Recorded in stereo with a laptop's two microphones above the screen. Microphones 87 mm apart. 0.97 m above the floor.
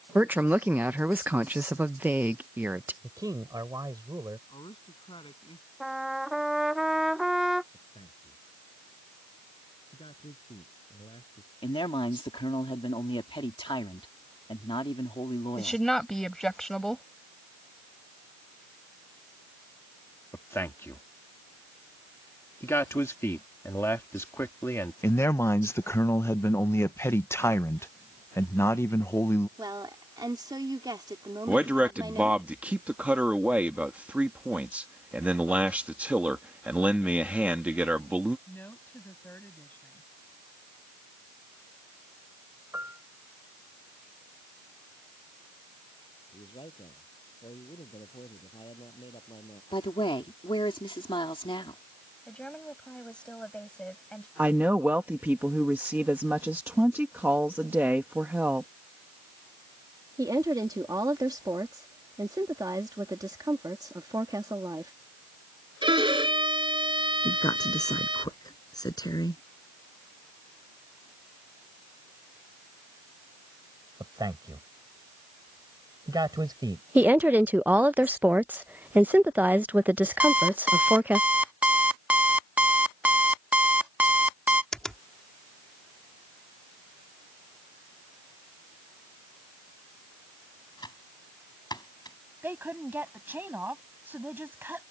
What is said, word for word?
Bertram, looking at her, was conscious of a vague irritation. The king, our wise ruler, aristocratic. In their minds, the colonel had been only a petty tyrant, and not even wholly loyal. It should not be objectionable. Thank you. He got to his feet and left as quickly and... In their minds, the colonel had been only a petty tyrant, and not even wholly... Well, and so you guessed it the moment... Well, I directed Bob to keep the cutter away about three points, and then lash the tiller, and lend me a hand to get our balloon... Note to the third edition. He was right there. Or he would have been appointed if I had not made up my mind. By the way, where is Missus Miles now? The German reply was still evasive, and... I know wealthy people who receive as much as twenty calls a day for help. He entered into all of their sports and sympathized with the discomforts of forecastle life. We've got to decide quick, said Terry. Oh, thank you. He got to his feet. He entered into all of their sports and sympathized with the discomforts of forecast. They couldn't get the chain off, so they just cut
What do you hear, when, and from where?
0.1 s a woman speaking: 20° right (ahead or behind)
3.0 s a man speaking: 45° right (ahead or behind)
4.5 s a man speaking: 75° left (ahead or behind)
5.8 s a trumpet: 5° right (ahead or behind)
7.7 s a man speaking: 85° left
11.6 s a man speaking: 75° left (ahead or behind)
15.6 s a woman speaking: 5° left (ahead or behind)
20.3 s a man speaking: 30° left (ahead or behind)
25.0 s a man speaking: 30° left (ahead or behind)
29.6 s a woman speaking: 50° right (ahead or behind)
31.5 s a man speaking: 15° right (ahead or behind)
38.5 s a woman speaking: 25° left (ahead or behind)
42.7 s a piano: 25° right (ahead or behind)
46.3 s a man speaking: 70° left (ahead or behind)
49.7 s a woman speaking: 75° left (ahead or behind)
52.3 s a woman speaking: 10° left (ahead or behind)
54.4 s a woman speaking: 20° right (ahead or behind)
60.2 s a woman speaking: 45° right (ahead or behind)
65.8 s a violin: 70° right (ahead or behind)
67.2 s a woman speaking: 50° left (ahead or behind)
74.0 s a man speaking: 50° right (ahead or behind)
77.0 s a woman speaking: 20° right (ahead or behind)
80.2 s an alarm clock: 15° right (ahead or behind)
84.7 s a finger snap: 5° left (ahead or behind)
90.8 s typing on a keyboard: 55° left (ahead or behind)
92.4 s a woman speaking: 25° right (ahead or behind)